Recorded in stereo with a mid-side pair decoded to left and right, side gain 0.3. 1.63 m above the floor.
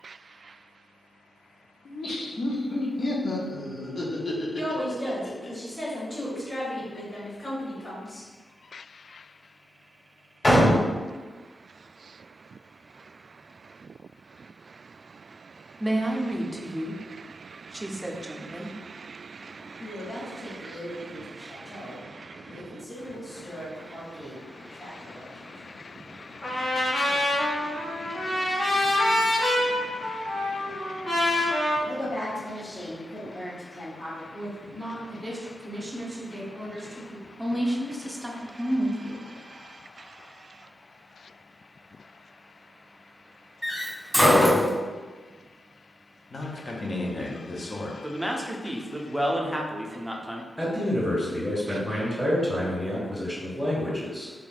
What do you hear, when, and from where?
1.9 s laughter: 55° left, 0.7 m
4.6 s a woman speaking: 50° left, 1.9 m
10.4 s a door slam: 30° left, 1.8 m
15.8 s a woman speaking: 20° right, 0.5 m
19.8 s a woman speaking: 35° left, 2.0 m
26.4 s a trumpet: 45° left, 1.1 m
31.9 s a woman speaking: 25° left, 0.8 m
34.3 s a woman speaking: 30° right, 0.9 m
37.4 s a woman speaking: straight ahead, 0.6 m
43.6 s a door slam: straight ahead, 1.6 m
46.3 s a man speaking: 40° left, 0.7 m
48.0 s a man speaking: 10° right, 0.6 m
50.6 s a man speaking: 10° right, 1.8 m